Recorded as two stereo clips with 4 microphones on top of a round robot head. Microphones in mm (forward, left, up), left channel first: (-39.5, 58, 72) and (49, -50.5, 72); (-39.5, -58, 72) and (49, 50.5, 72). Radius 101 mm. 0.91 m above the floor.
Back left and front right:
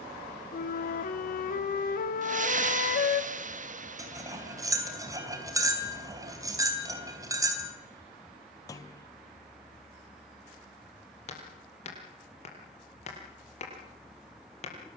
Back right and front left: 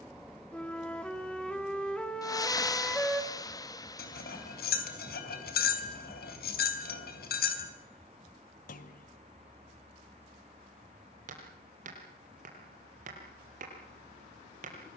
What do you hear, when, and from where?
0.5 s a flute: 145° left, 2.5 m
2.2 s breathing: 65° right, 1.8 m
4.0 s cutlery clinking: 120° right, 3.5 m
8.7 s a clunk: 160° right, 1.3 m
11.3 s hammering: 85° left, 6 m